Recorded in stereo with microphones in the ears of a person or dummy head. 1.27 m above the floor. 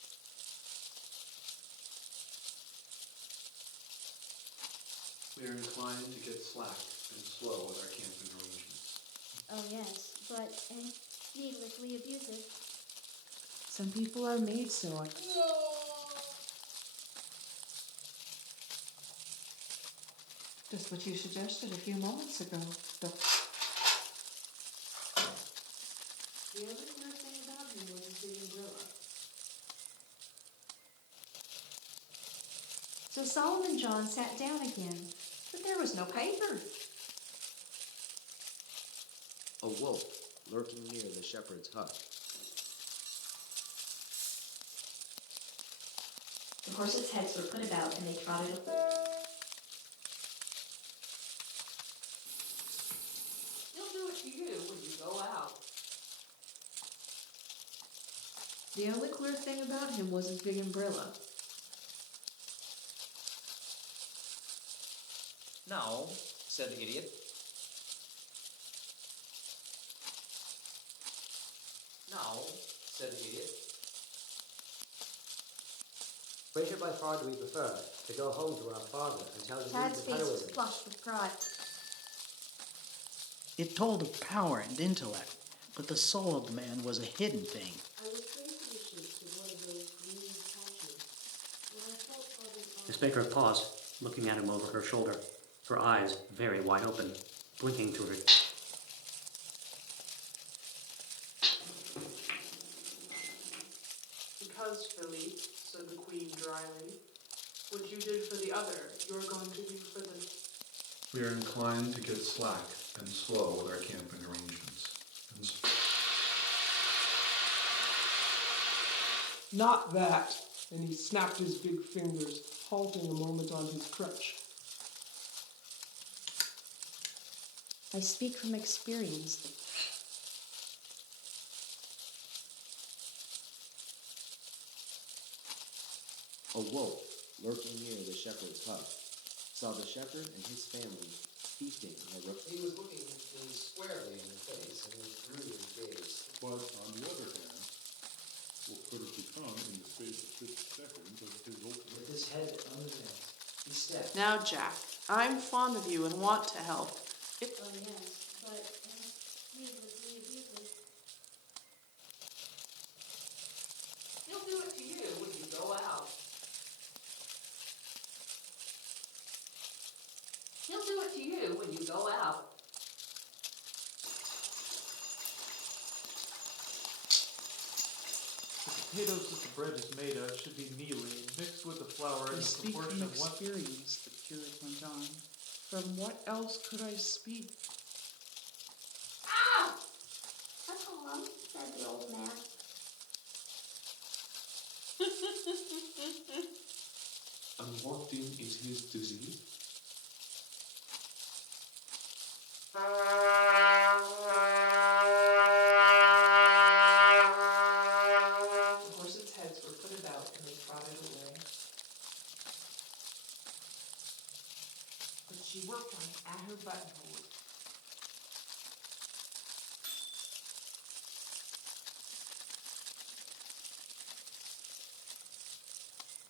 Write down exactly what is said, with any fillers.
We are inclined to get slack and slow with our camping arrangements. Oh yes, but and needlessly abusive. Some people are made so. No! Just what you suggested a few moments ago. The The only nice thing about him was his big umbrella. So Solomon John sat down again, but there was no paper. A wolf lurking near the shepherd's hut. The horses' heads were put about and they trotted away. You'll do it to you when you go out. The only queer thing about him was his big umbrella. No, said the idiot. No, said the idiot. Which by far do we prefer, to go home to our father and tell him Tad's face was flushed with pride. It told of power and intellect, but the soul of the man was a hidden thing. I was tracing the sheep to one of those green patches, when I felt father's Miss Baker paused, looking at him over her shoulder, her eyes very wide open, blinking to her. Because, Philippe, said the Queen dryly, what you did for the other, you're going to do for the... We are inclined to get slack and slow with our camping arrangements. And sp- Not that, and he snapped his big fingers, halting a moment on his crutch. I speak from experience. A wolf, lurking near the shepherd's hut, saw the shepherd and his family feasting on a roof. He was looking me squarely in the face and withdrew his gaze. But on the other hand, what could have become in the space of fifty seconds of his open... With his head on his hands, he stepped. Now, Jack, I'm fond of you and want to help. It... Oh, yes, but uh, needlessly abusive. He'll do it to you when you go out. He'll do it to you when you go out. The potatoes that the bread is made of should be mealy, mixed with the flour in a proportion of one... experience, the curate went on. From what else could I speak? Ah! That's all, said the old man. And what then is his disease? The horses' heads were put about and they trotted away. But she worked on it at her buttonhole.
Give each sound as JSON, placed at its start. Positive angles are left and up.
{"t": 5.4, "sound": "a man speaking", "side_deg": 50, "distance_m": 3.0}
{"t": 9.5, "sound": "a woman speaking", "side_deg": 65, "distance_m": 0.9}
{"t": 13.7, "sound": "a woman speaking", "side_deg": -20, "distance_m": 0.5}
{"t": 15.2, "sound": "a man speaking", "side_deg": -40, "distance_m": 0.8}
{"t": 20.7, "sound": "a woman speaking", "side_deg": 45, "distance_m": 0.7}
{"t": 23.2, "sound": "a rattle", "side_deg": 45, "distance_m": 4.0}
{"t": 26.5, "sound": "a woman speaking", "side_deg": 20, "distance_m": 1.7}
{"t": 33.1, "sound": "a woman speaking", "side_deg": 60, "distance_m": 1.1}
{"t": 39.6, "sound": "a man speaking", "side_deg": 85, "distance_m": 0.7}
{"t": 42.2, "sound": "a dropped coin", "side_deg": -20, "distance_m": 1.2}
{"t": 46.6, "sound": "a woman speaking", "side_deg": 80, "distance_m": 2.5}
{"t": 48.7, "sound": "a piano", "side_deg": 65, "distance_m": 1.7}
{"t": 52.2, "sound": "a running tap", "side_deg": -20, "distance_m": 0.7}
{"t": 53.7, "sound": "a woman speaking", "side_deg": 55, "distance_m": 4.0}
{"t": 58.8, "sound": "a woman speaking", "side_deg": 70, "distance_m": 1.3}
{"t": 65.7, "sound": "a man speaking", "side_deg": 25, "distance_m": 1.0}
{"t": 72.1, "sound": "a man speaking", "side_deg": -30, "distance_m": 1.7}
{"t": 76.5, "sound": "a man speaking", "side_deg": -20, "distance_m": 0.8}
{"t": 79.7, "sound": "a woman speaking", "side_deg": 30, "distance_m": 1.3}
{"t": 81.4, "sound": "a bell", "side_deg": 75, "distance_m": 4.5}
{"t": 83.6, "sound": "a man speaking", "side_deg": -5, "distance_m": 0.5}
{"t": 88.0, "sound": "a woman speaking", "side_deg": 80, "distance_m": 3.0}
{"t": 92.9, "sound": "a man speaking", "side_deg": -65, "distance_m": 0.7}
{"t": 98.3, "sound": "dishes clattering", "side_deg": 10, "distance_m": 2.0}
{"t": 101.6, "sound": "a microwave", "side_deg": 30, "distance_m": 2.0}
{"t": 104.4, "sound": "a woman speaking", "side_deg": 25, "distance_m": 4.0}
{"t": 111.1, "sound": "a man speaking", "side_deg": -55, "distance_m": 1.0}
{"t": 115.6, "sound": "a hiss", "side_deg": -15, "distance_m": 2.0}
{"t": 119.5, "sound": "a woman speaking", "side_deg": 35, "distance_m": 0.8}
{"t": 126.3, "sound": "crushing", "side_deg": 40, "distance_m": 0.5}
{"t": 127.9, "sound": "a woman speaking", "side_deg": 25, "distance_m": 0.7}
{"t": 129.6, "sound": "a clink", "side_deg": 40, "distance_m": 1.5}
{"t": 136.5, "sound": "a man speaking", "side_deg": -35, "distance_m": 0.6}
{"t": 142.4, "sound": "a man speaking", "side_deg": 30, "distance_m": 4.0}
{"t": 146.4, "sound": "a man speaking", "side_deg": -35, "distance_m": 0.6}
{"t": 151.8, "sound": "a man speaking", "side_deg": 50, "distance_m": 3.5}
{"t": 154.1, "sound": "a woman speaking", "side_deg": 5, "distance_m": 0.9}
{"t": 157.6, "sound": "a woman speaking", "side_deg": 65, "distance_m": 3.5}
{"t": 164.3, "sound": "a woman speaking", "side_deg": 55, "distance_m": 4.0}
{"t": 170.7, "sound": "a woman speaking", "side_deg": 45, "distance_m": 2.5}
{"t": 174.0, "sound": "dripping", "side_deg": 30, "distance_m": 5.0}
{"t": 178.7, "sound": "a man speaking", "side_deg": 0, "distance_m": 1.0}
{"t": 182.3, "sound": "a woman speaking", "side_deg": 15, "distance_m": 0.9}
{"t": 189.3, "sound": "a shout", "side_deg": 80, "distance_m": 3.5}
{"t": 190.7, "sound": "a woman speaking", "side_deg": 30, "distance_m": 3.5}
{"t": 195.0, "sound": "laughter", "side_deg": 40, "distance_m": 1.0}
{"t": 197.6, "sound": "a man speaking", "side_deg": 35, "distance_m": 1.8}
{"t": 202.7, "sound": "a trumpet", "side_deg": 75, "distance_m": 4.5}
{"t": 208.8, "sound": "a woman speaking", "side_deg": 40, "distance_m": 4.0}
{"t": 215.3, "sound": "a woman speaking", "side_deg": 25, "distance_m": 1.7}
{"t": 219.8, "sound": "a microwave", "side_deg": 30, "distance_m": 4.0}